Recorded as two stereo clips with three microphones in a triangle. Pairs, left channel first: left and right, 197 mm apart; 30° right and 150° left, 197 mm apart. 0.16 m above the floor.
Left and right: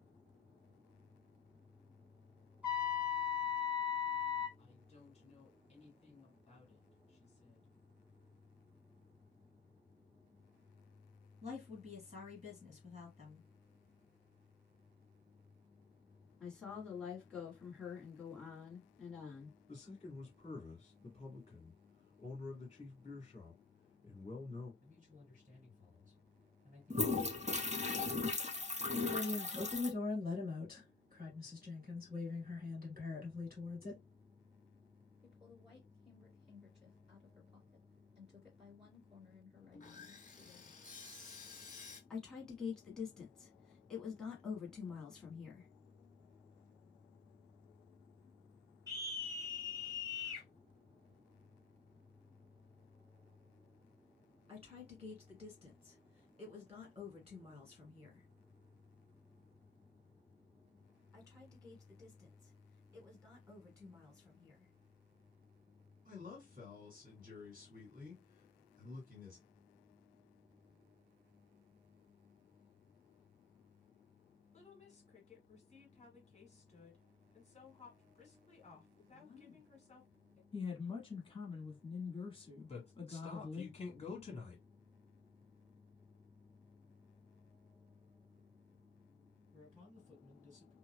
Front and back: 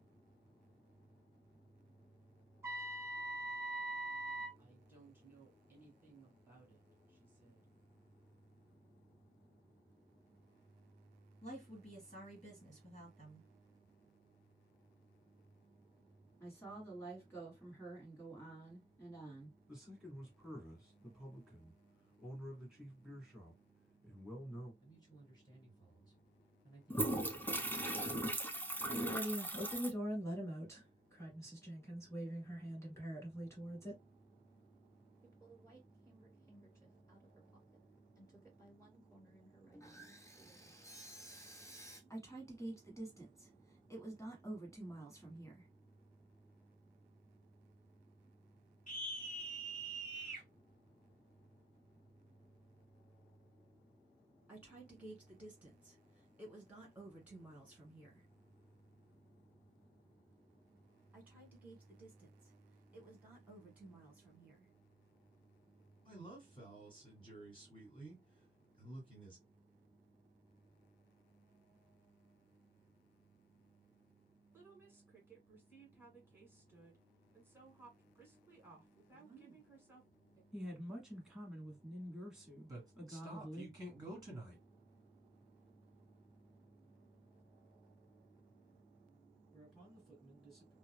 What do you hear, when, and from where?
2.6 s a trumpet: 160° right, 1.0 m
4.6 s a woman speaking: 80° left, 1.7 m
11.4 s a woman speaking: 60° right, 1.6 m
16.4 s a woman speaking: 10° left, 1.1 m
19.7 s a man speaking: 65° left, 1.8 m
24.8 s a man speaking: 85° right, 2 m
26.9 s a toilet flushing: 105° right, 0.5 m
28.9 s a woman speaking: 100° right, 1.7 m
35.2 s a woman speaking: 90° right, 1.9 m
39.7 s sawing: 40° left, 0.6 m
42.1 s a woman speaking: 10° left, 1.0 m
48.9 s a scream: 30° right, 1.3 m
54.5 s a woman speaking: 130° right, 1.4 m
61.1 s a woman speaking: 135° right, 1.1 m
66.0 s a man speaking: 80° right, 2.5 m
74.5 s a woman speaking: 80° left, 1.4 m
79.1 s a woman speaking: 90° left, 1.5 m
80.5 s a woman speaking: 65° left, 1.1 m
82.7 s a man speaking: 100° left, 1.8 m
89.5 s a man speaking: 115° right, 2 m